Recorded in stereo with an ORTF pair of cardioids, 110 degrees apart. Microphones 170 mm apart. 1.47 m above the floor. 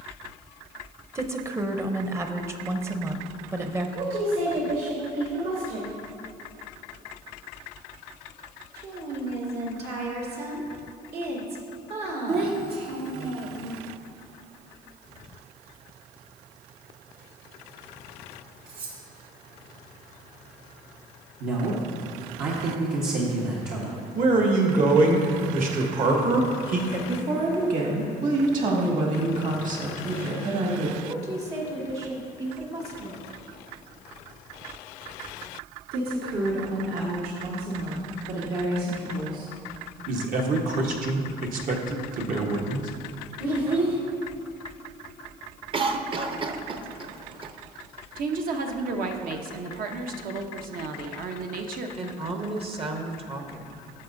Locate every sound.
1.1 s a woman speaking: 15° right, 0.8 m
4.0 s a woman speaking: 60° right, 2 m
8.8 s a woman speaking: 70° right, 2 m
12.3 s a child speaking: 70° right, 1.5 m
18.7 s cutlery clinking: 70° right, 1.8 m
21.4 s a man speaking: 65° right, 1.2 m
24.1 s a man speaking: 55° right, 1.6 m
27.1 s a woman speaking: 50° right, 2 m
31.1 s a woman speaking: 40° right, 1.5 m
35.9 s a woman speaking: 65° right, 1.5 m
40.1 s a man speaking: 55° right, 1.2 m
43.4 s a child speaking: 65° right, 1.6 m
45.7 s a cough: 30° right, 0.8 m
48.2 s a woman speaking: 55° right, 0.9 m
52.0 s a woman speaking: 35° right, 0.9 m